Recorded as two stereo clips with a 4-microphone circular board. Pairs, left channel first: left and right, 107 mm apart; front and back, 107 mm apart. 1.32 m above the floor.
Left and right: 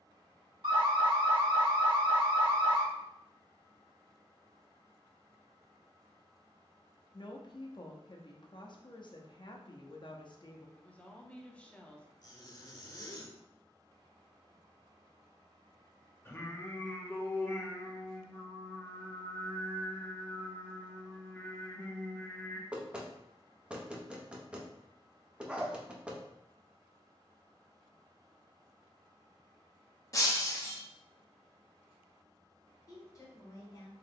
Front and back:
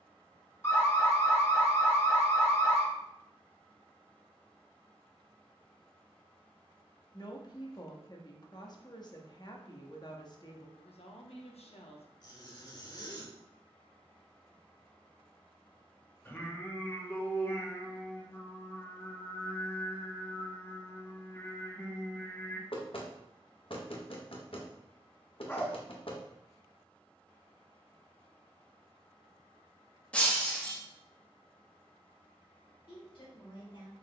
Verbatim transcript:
No people can be prosperous and happy without a stable. It was all made of shells. He's just laid down.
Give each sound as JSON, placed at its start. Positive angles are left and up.
{"t": 0.6, "sound": "an alarm", "azimuth_deg": -60, "distance_m": 1.3}
{"t": 7.1, "sound": "a woman speaking", "azimuth_deg": 45, "distance_m": 0.7}
{"t": 10.8, "sound": "a woman speaking", "azimuth_deg": 15, "distance_m": 0.8}
{"t": 12.2, "sound": "a zipper", "azimuth_deg": 45, "distance_m": 0.8}
{"t": 16.2, "sound": "singing", "azimuth_deg": 45, "distance_m": 0.8}
{"t": 22.7, "sound": "knocking", "azimuth_deg": -10, "distance_m": 0.7}
{"t": 25.5, "sound": "a dog barking", "azimuth_deg": -25, "distance_m": 0.8}
{"t": 30.1, "sound": "breaking glass", "azimuth_deg": 70, "distance_m": 0.8}
{"t": 32.9, "sound": "a woman speaking", "azimuth_deg": 35, "distance_m": 1.5}